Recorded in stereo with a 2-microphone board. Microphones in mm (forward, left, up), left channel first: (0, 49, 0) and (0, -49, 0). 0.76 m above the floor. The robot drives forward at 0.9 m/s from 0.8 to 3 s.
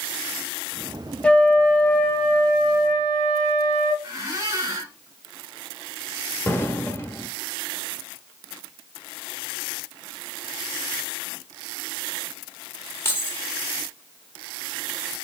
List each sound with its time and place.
1.2 s a flute: 10° left (ahead or behind), 0.8 m; by 3.9 s 5° left (ahead or behind), 1.5 m
4.0 s a squeak: 35° right (ahead or behind), 1.7 m
6.5 s an explosion: 25° left (ahead or behind), 0.8 m
13.1 s keys jangling: 25° left (ahead or behind), 1.0 m